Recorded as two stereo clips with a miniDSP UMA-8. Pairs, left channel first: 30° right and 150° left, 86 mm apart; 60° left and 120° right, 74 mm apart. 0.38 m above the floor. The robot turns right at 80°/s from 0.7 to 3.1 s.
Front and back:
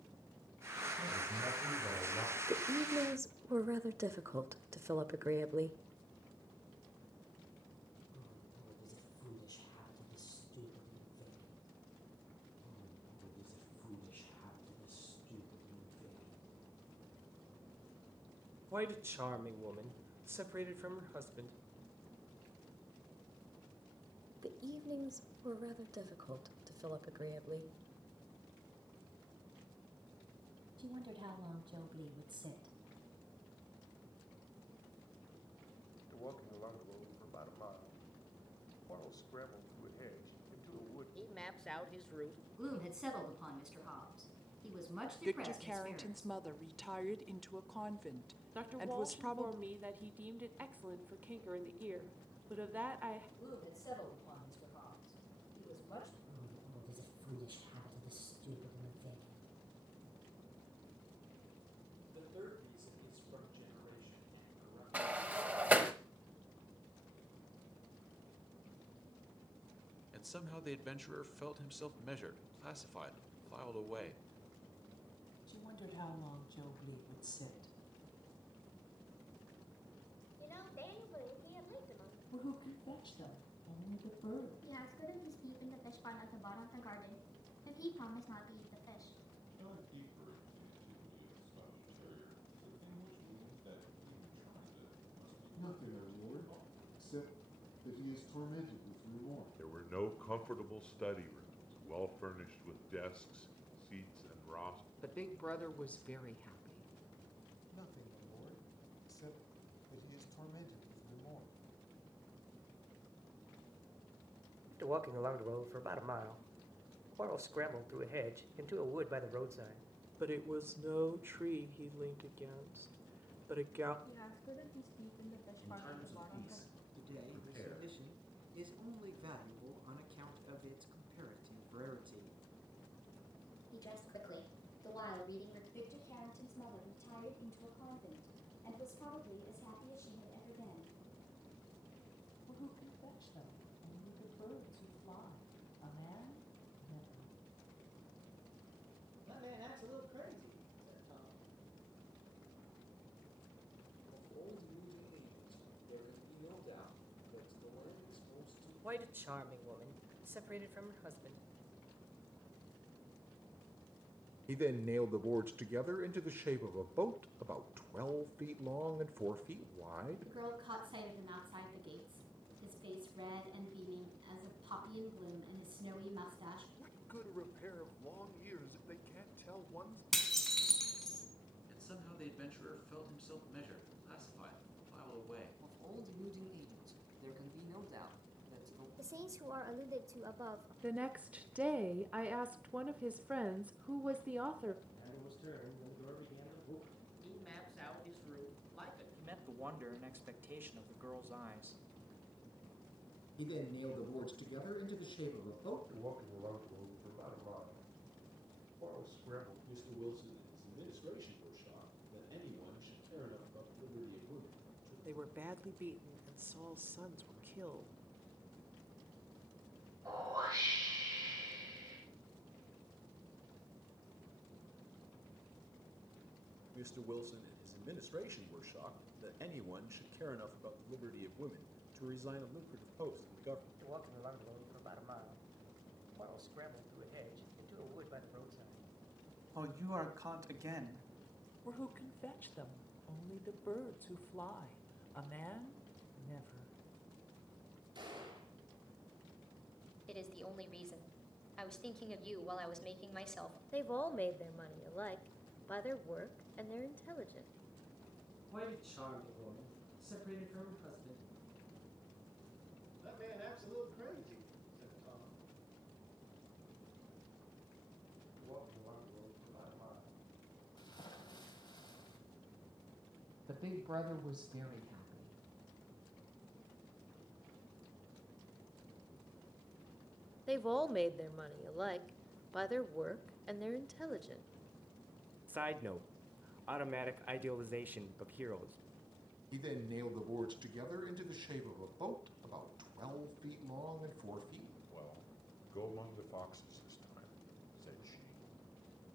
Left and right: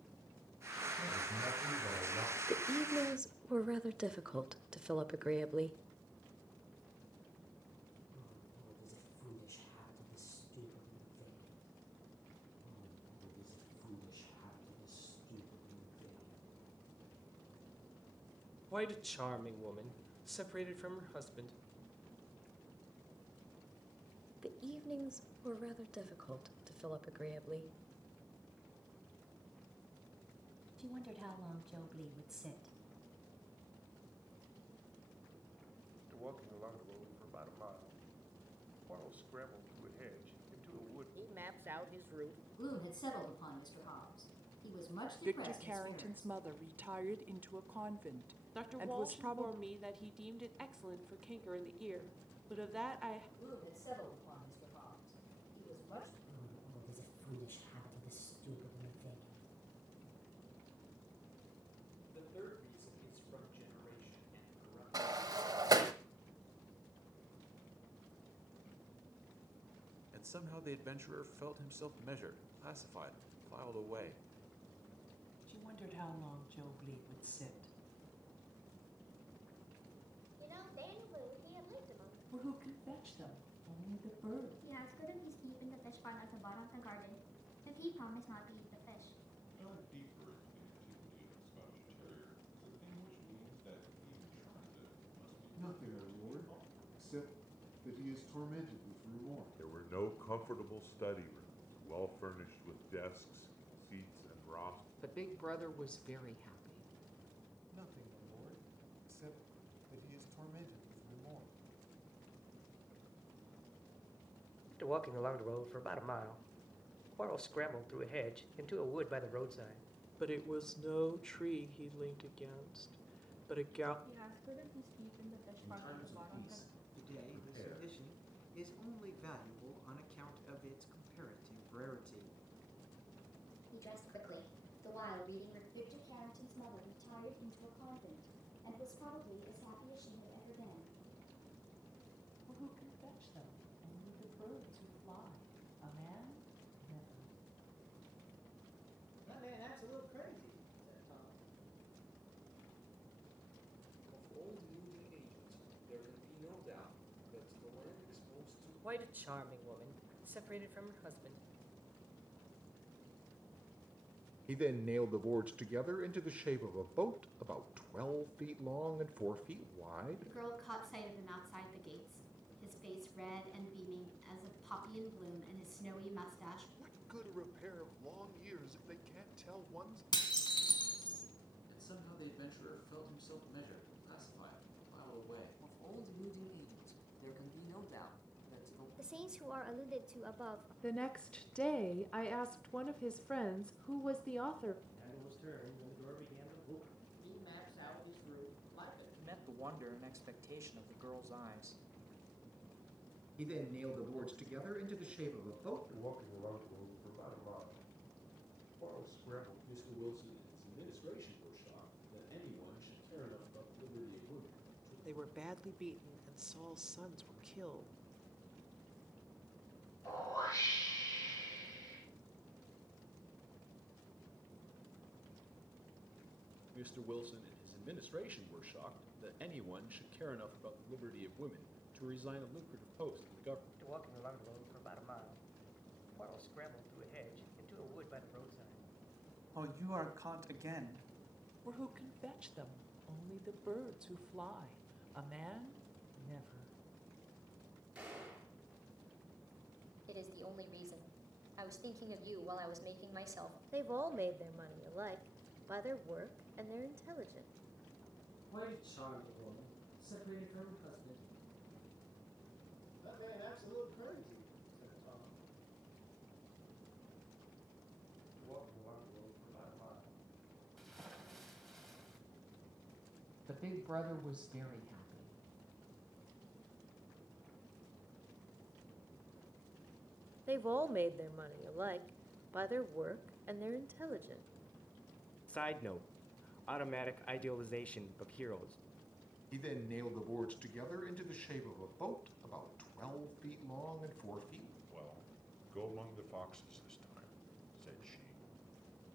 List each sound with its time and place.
1.0 s a man speaking: 160° left, 6 m; by 2.3 s 95° right, 6 m
2.4 s a woman speaking: 110° left, 1.0 m; by 5.8 s 170° left, 1.0 m
8.1 s a woman speaking: 15° left, 9 m
12.6 s a woman speaking: 35° left, 5 m
18.7 s a man speaking: 145° left, 1.5 m
24.3 s a woman speaking: 160° left, 1.3 m
30.8 s a woman speaking: 155° left, 1.9 m
36.1 s a man speaking: 55° right, 1.9 m
41.1 s a man speaking: 105° right, 1.2 m
42.6 s a woman speaking: 65° left, 4 m
45.2 s a woman speaking: 120° right, 0.8 m
48.5 s a woman speaking: 170° left, 1.3 m
53.4 s a woman speaking: 20° left, 9.5 m
56.3 s a woman speaking: 120° left, 8 m
62.1 s a man speaking: 125° left, 9.5 m
64.9 s a sliding door: 145° right, 1.3 m
70.1 s a man speaking: 125° right, 1.2 m
75.5 s a woman speaking: 10° right, 3 m
80.4 s a woman speaking: 85° right, 2 m
82.3 s a woman speaking: 30° right, 4 m
84.6 s a woman speaking: 10° left, 4 m
89.5 s a man speaking: 140° left, 8.5 m
95.6 s a man speaking: 30° right, 3 m
99.6 s a man speaking: 40° left, 1.0 m
105.0 s a woman speaking: 15° left, 1.3 m
107.7 s a man speaking: 70° right, 2.5 m
114.7 s a man speaking: 130° left, 1.3 m
120.2 s a woman speaking: 130° left, 1.2 m
124.0 s a woman speaking: 55° right, 2.5 m
125.6 s a man speaking: 30° left, 6 m
127.0 s a man speaking: 135° left, 3 m
133.7 s a woman speaking: 15° left, 7 m
135.7 s a woman speaking: 25° left, 9.5 m
142.5 s a woman speaking: 10° right, 2.5 m
149.3 s a man speaking: 120° left, 9 m
154.1 s a man speaking: 25° right, 7 m
158.8 s a man speaking: 165° right, 1.5 m
164.5 s a man speaking: 175° right, 0.9 m
170.2 s a woman speaking: 145° left, 4 m
176.8 s a man speaking: 50° right, 1.2 m
180.1 s dishes clattering: 55° left, 2 m
181.7 s a man speaking: 50° left, 5 m
185.6 s a man speaking: 110° left, 2.5 m
189.0 s a woman speaking: 165° left, 1.2 m
190.8 s a woman speaking: 110° left, 0.9 m
194.8 s a man speaking: straight ahead, 5.5 m
197.2 s a man speaking: 55° left, 5 m
199.1 s a man speaking: 155° right, 1.8 m
203.4 s a man speaking: 45° right, 4.5 m
205.9 s a man speaking: 110° left, 9 m
209.6 s a man speaking: 110° left, 9 m
215.1 s a woman speaking: 170° left, 0.9 m
220.1 s a whoosh: 100° left, 9.5 m
226.7 s a man speaking: straight behind, 1.4 m
233.7 s a man speaking: 130° left, 2 m
239.6 s a man speaking: 165° right, 2.0 m
241.7 s a woman speaking: 60° right, 1.3 m
247.9 s a gunshot: 165° left, 5.5 m
250.1 s a woman speaking: 115° right, 1.9 m
253.7 s a woman speaking: 90° right, 0.9 m
258.5 s a man speaking: 55° left, 3.5 m
263.0 s a man speaking: 70° left, 8 m
268.3 s a man speaking: 125° left, 9.5 m
270.8 s a splash: 25° right, 2.5 m
273.5 s a woman speaking: 170° left, 2.0 m
280.5 s a woman speaking: 125° right, 0.9 m
285.5 s a man speaking: 110° left, 0.9 m
289.5 s a man speaking: 130° left, 3 m
294.9 s a man speaking: 20° right, 2 m